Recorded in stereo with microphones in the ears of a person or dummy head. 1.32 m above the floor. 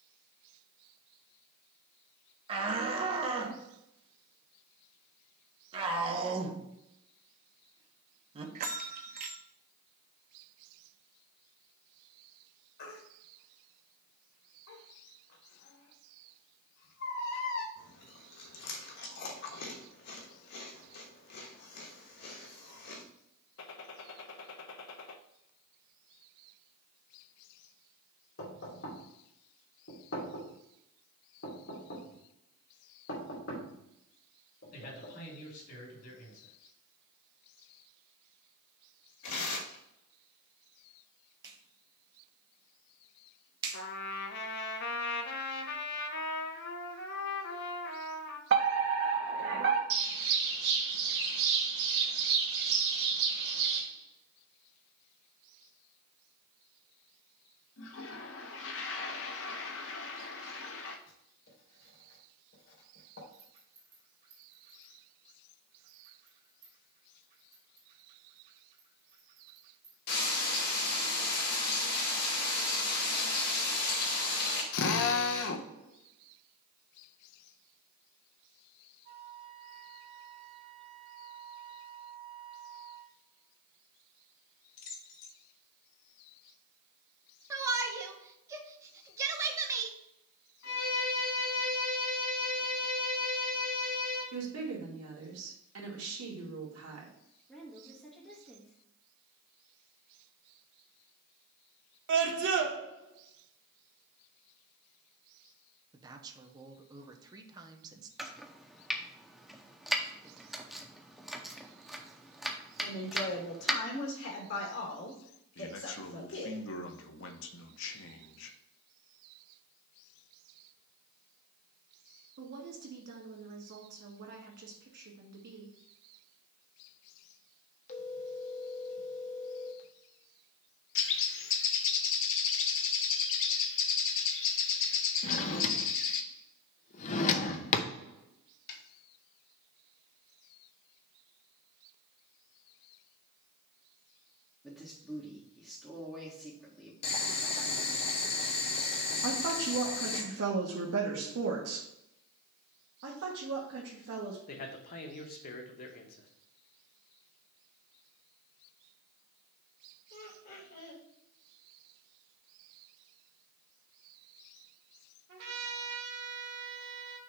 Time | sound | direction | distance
2.5 | a shout | 30° right (ahead or behind) | 1.6 m
8.6 | a bell | 40° right (ahead or behind) | 0.7 m
12.8 | a baby crying | 75° left (ahead or behind) | 2.5 m
17.8 | chewing | 65° left (ahead or behind) | 1.2 m
23.6 | a gunshot | 70° left (ahead or behind) | 1.0 m
28.4 | knocking | 65° left (ahead or behind) | 2.5 m
34.7 | a man speaking | 50° left (ahead or behind) | 3.5 m
39.2 | tearing paper | 65° left (ahead or behind) | 3 m
41.4 | a clap | 30° right (ahead or behind) | 1.1 m
43.7 | a trumpet | 55° left (ahead or behind) | 1.1 m
48.5 | a fire alarm | 65° right (ahead or behind) | 2.5 m
49.9 | a bird | 65° right (ahead or behind) | 2 m
57.8 | a toilet flushing | 70° left (ahead or behind) | 0.9 m
61.1 | writing | 55° left (ahead or behind) | 2.5 m
63.3 | a rattle | 60° right (ahead or behind) | 3 m
70.1 | frying | 55° left (ahead or behind) | 2.5 m
74.7 | a drill | 70° left (ahead or behind) | 0.6 m
79.0 | a flute | 45° right (ahead or behind) | 1.2 m
84.8 | keys jangling | 45° left (ahead or behind) | 0.8 m
87.5 | a shout | 20° right (ahead or behind) | 1.2 m
90.6 | a violin | 70° left (ahead or behind) | 2.5 m
94.3 | a woman speaking | 80° right | 2 m
97.5 | a woman speaking | centre (ahead or behind) | 1.5 m
102.1 | a scream | 60° right (ahead or behind) | 1.3 m
105.9 | a woman speaking | 25° right (ahead or behind) | 0.9 m
108.2 | chopping | 5° left (ahead or behind) | 0.6 m
112.8 | a woman speaking | 70° left (ahead or behind) | 1.4 m
115.5 | a man speaking | 75° left (ahead or behind) | 0.9 m
122.4 | a woman speaking | 55° right (ahead or behind) | 1.9 m
127.9 | a phone ringing | 40° left (ahead or behind) | 1.1 m
130.9 | a bird | 65° left (ahead or behind) | 0.7 m
135.2 | a drawer | 40° left (ahead or behind) | 0.7 m
138.7 | a snare drum | 55° left (ahead or behind) | 1.4 m
144.6 | a man speaking | centre (ahead or behind) | 1.7 m
147.0 | boiling | 30° left (ahead or behind) | 1.0 m
149.2 | a woman speaking | 75° right (ahead or behind) | 1.4 m
153.0 | a woman speaking | 80° right | 1.4 m
154.5 | a man speaking | 55° left (ahead or behind) | 1.0 m
160.1 | laughter | 50° left (ahead or behind) | 3 m
165.3 | a trumpet | 65° right (ahead or behind) | 3 m